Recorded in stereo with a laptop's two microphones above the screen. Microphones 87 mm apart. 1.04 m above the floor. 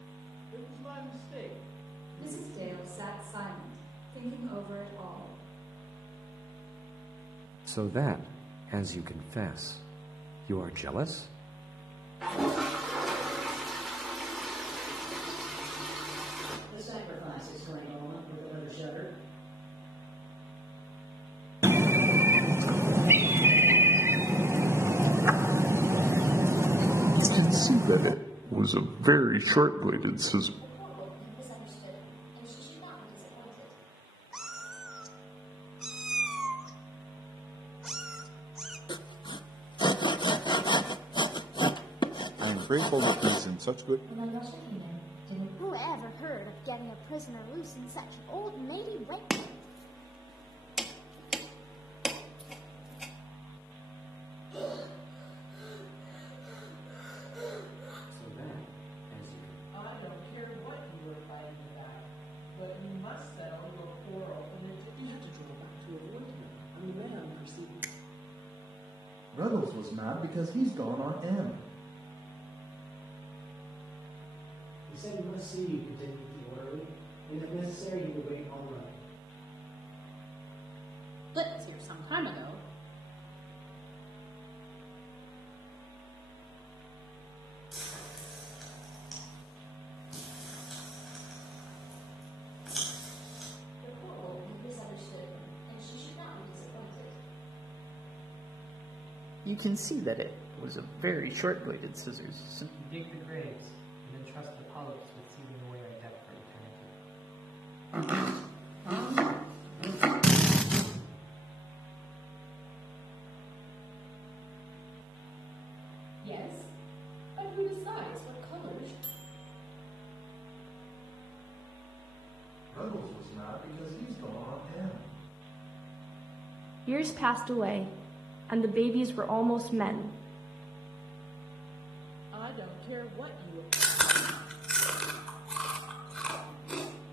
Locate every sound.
0.5 s a woman speaking: 10° right (ahead or behind), 3.5 m
2.2 s a woman speaking: 50° right (ahead or behind), 4.5 m
7.7 s a man speaking: 35° right (ahead or behind), 0.5 m
12.2 s a toilet flushing: 5° right (ahead or behind), 4 m
16.7 s a man speaking: 50° right (ahead or behind), 4.5 m
21.6 s a bird: 30° right (ahead or behind), 0.6 m
27.1 s a man speaking: 50° right (ahead or behind), 0.8 m
30.6 s a woman speaking: 70° left (ahead or behind), 9 m
34.3 s a cat meowing: 5° right (ahead or behind), 0.9 m
38.9 s sawing: 60° left (ahead or behind), 0.6 m
42.4 s a man speaking: 50° right (ahead or behind), 0.5 m
44.1 s a woman speaking: 60° right (ahead or behind), 5.5 m
45.6 s a woman speaking: 45° left (ahead or behind), 1.0 m
49.3 s chopping: 5° right (ahead or behind), 1.4 m
54.5 s breathing: 5° left (ahead or behind), 3.5 m
58.1 s a man speaking: 30° left (ahead or behind), 2.5 m
59.7 s a woman speaking: 70° left (ahead or behind), 7.5 m
65.0 s a woman speaking: 70° right (ahead or behind), 3.5 m
67.8 s a finger snap: 20° right (ahead or behind), 0.8 m
69.3 s a man speaking: 45° right (ahead or behind), 1.3 m
74.9 s a man speaking: 25° left (ahead or behind), 4 m
81.3 s a woman speaking: 60° right (ahead or behind), 3 m
87.7 s frying: centre (ahead or behind), 6 m
93.8 s a woman speaking: 55° left (ahead or behind), 5.5 m
99.5 s a man speaking: 40° right (ahead or behind), 0.7 m
102.8 s a man speaking: 15° right (ahead or behind), 7.5 m
107.9 s chopping: 20° right (ahead or behind), 3.5 m
110.2 s a drill: 10° left (ahead or behind), 1.1 m
116.2 s a woman speaking: 80° right, 5 m
119.0 s a microwave: 70° left (ahead or behind), 2 m
122.7 s a man speaking: 20° left (ahead or behind), 9 m
126.9 s a woman speaking: 15° right (ahead or behind), 0.6 m
132.3 s a woman speaking: 65° right (ahead or behind), 1.6 m
133.7 s chewing: 10° left (ahead or behind), 1.8 m